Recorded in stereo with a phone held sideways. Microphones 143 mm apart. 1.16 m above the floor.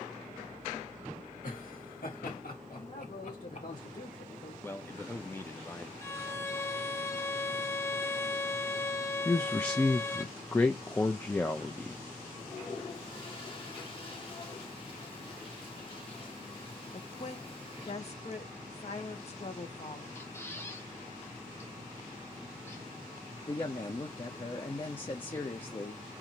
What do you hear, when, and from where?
1.4 s laughter: 65° left (ahead or behind), 2 m; by 3.7 s 60° left (ahead or behind), 2 m
2.8 s a man speaking: 65° left (ahead or behind), 1.9 m
4.6 s a man speaking: 15° left (ahead or behind), 0.8 m
6.0 s a violin: 15° left (ahead or behind), 0.5 m
9.2 s a man speaking: 15° left (ahead or behind), 0.5 m
12.4 s a toilet flushing: 40° left (ahead or behind), 1.2 m
16.9 s a woman speaking: 45° left (ahead or behind), 0.9 m
20.1 s a squeak: 15° left (ahead or behind), 0.8 m
23.5 s a woman speaking: 35° left (ahead or behind), 0.9 m